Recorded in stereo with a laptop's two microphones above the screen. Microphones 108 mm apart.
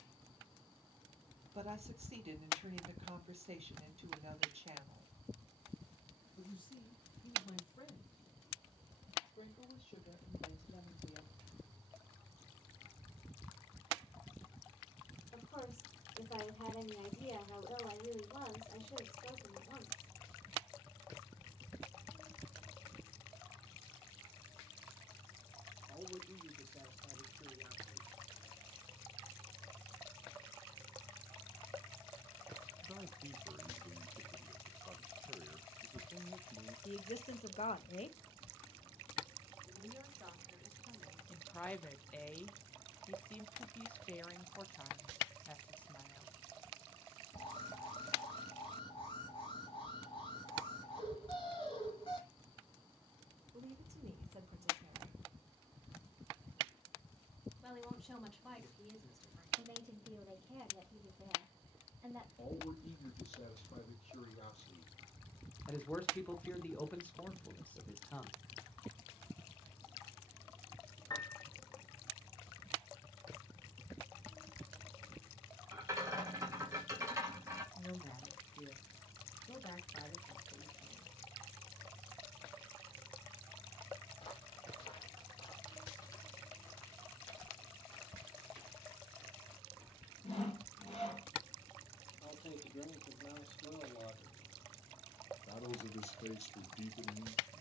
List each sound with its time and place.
1.5 s a woman speaking: 70° right (ahead or behind), 1.1 m
6.4 s a man speaking: 45° left (ahead or behind), 1.2 m
9.2 s a woman speaking: 80° left, 2.5 m
15.3 s a woman speaking: 60° left (ahead or behind), 2.5 m
25.9 s a man speaking: 20° right (ahead or behind), 2 m
32.8 s a man speaking: 15° right (ahead or behind), 0.6 m
36.9 s a woman speaking: 75° left (ahead or behind), 0.6 m
39.6 s a woman speaking: 15° right (ahead or behind), 2.5 m
41.3 s a woman speaking: 15° left (ahead or behind), 0.7 m
47.3 s an alarm: 50° left (ahead or behind), 2 m
53.5 s a woman speaking: 80° right, 1.0 m
57.6 s a woman speaking: centre (ahead or behind), 2 m
59.6 s a woman speaking: 25° right (ahead or behind), 1.7 m
62.4 s a man speaking: 75° left (ahead or behind), 1.6 m
65.7 s a man speaking: 15° left (ahead or behind), 0.7 m
71.1 s a piano: 40° left (ahead or behind), 0.6 m
75.7 s a rattle: 30° right (ahead or behind), 1.2 m
77.8 s a man speaking: 40° left (ahead or behind), 0.9 m
84.1 s footsteps: 55° left (ahead or behind), 1.6 m; by 90.1 s 15° right (ahead or behind), 2.5 m
90.2 s sawing: 75° left (ahead or behind), 3 m
92.2 s a man speaking: 65° left (ahead or behind), 1.4 m
95.5 s a man speaking: 80° left, 1.1 m